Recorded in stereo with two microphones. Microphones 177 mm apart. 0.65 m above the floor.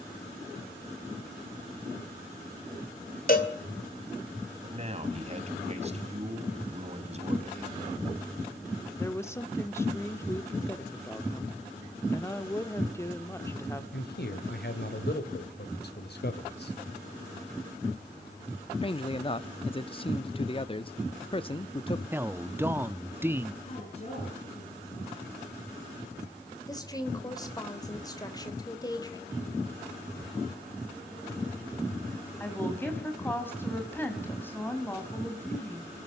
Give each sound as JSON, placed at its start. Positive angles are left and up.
{"t": 3.3, "sound": "a cowbell", "side_deg": 55, "distance_m": 2.5}
{"t": 4.6, "sound": "a man speaking", "side_deg": -35, "distance_m": 4.0}
{"t": 9.0, "sound": "a woman speaking", "side_deg": 15, "distance_m": 1.3}
{"t": 13.9, "sound": "a man speaking", "side_deg": 65, "distance_m": 2.5}
{"t": 18.8, "sound": "a man speaking", "side_deg": 30, "distance_m": 0.7}
{"t": 22.1, "sound": "a man speaking", "side_deg": -10, "distance_m": 0.8}
{"t": 23.6, "sound": "a woman speaking", "side_deg": 35, "distance_m": 9.0}
{"t": 26.7, "sound": "a woman speaking", "side_deg": 20, "distance_m": 3.0}
{"t": 32.4, "sound": "a woman speaking", "side_deg": 10, "distance_m": 4.5}